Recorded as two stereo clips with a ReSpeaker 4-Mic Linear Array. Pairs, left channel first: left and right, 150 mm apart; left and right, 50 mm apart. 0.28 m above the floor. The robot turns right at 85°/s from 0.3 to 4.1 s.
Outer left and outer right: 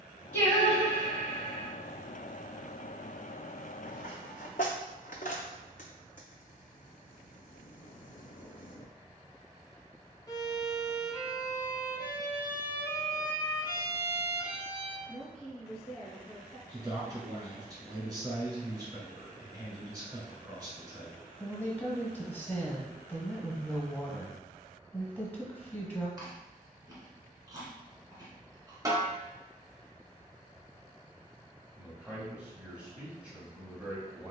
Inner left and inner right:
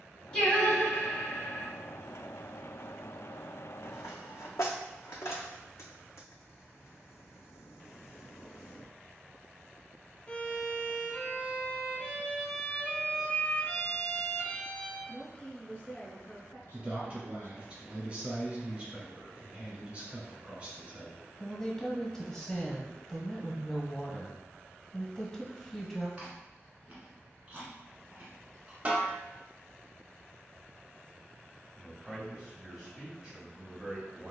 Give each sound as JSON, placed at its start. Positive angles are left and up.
{"t": 0.3, "sound": "singing", "azimuth_deg": 15, "distance_m": 2.0}
{"t": 3.9, "sound": "a dropped coin", "side_deg": 75, "distance_m": 0.9}
{"t": 10.3, "sound": "a violin", "side_deg": 25, "distance_m": 0.7}
{"t": 15.1, "sound": "a woman speaking", "side_deg": 45, "distance_m": 1.4}
{"t": 16.7, "sound": "a man speaking", "side_deg": -25, "distance_m": 1.6}
{"t": 21.4, "sound": "a woman speaking", "side_deg": 10, "distance_m": 1.2}
{"t": 26.2, "sound": "chewing", "side_deg": -25, "distance_m": 1.5}
{"t": 28.9, "sound": "a snare drum", "side_deg": -25, "distance_m": 0.8}
{"t": 31.8, "sound": "a man speaking", "side_deg": -10, "distance_m": 1.5}